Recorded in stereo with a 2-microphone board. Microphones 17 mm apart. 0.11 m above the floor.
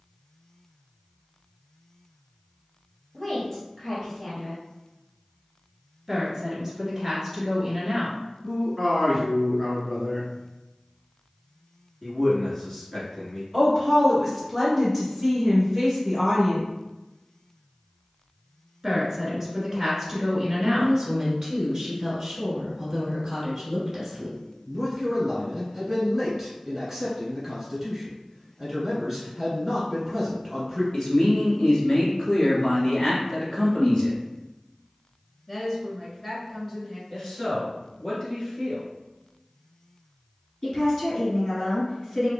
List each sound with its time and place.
3.1 s a woman speaking: 25° left (ahead or behind), 1.8 m
6.1 s a woman speaking: 10° right (ahead or behind), 1.4 m
8.4 s a man speaking: 15° left (ahead or behind), 1.1 m
12.0 s a man speaking: 15° left (ahead or behind), 1.2 m
13.5 s a woman speaking: 10° left (ahead or behind), 1.6 m
18.8 s a woman speaking: 25° right (ahead or behind), 1.2 m
20.6 s a woman speaking: 15° right (ahead or behind), 1.5 m
24.7 s a man speaking: 20° right (ahead or behind), 1.6 m
30.9 s a man speaking: 35° left (ahead or behind), 1.3 m
35.5 s a woman speaking: 20° left (ahead or behind), 1.1 m
37.1 s a man speaking: 30° left (ahead or behind), 1.6 m
40.6 s a woman speaking: 35° left (ahead or behind), 1.6 m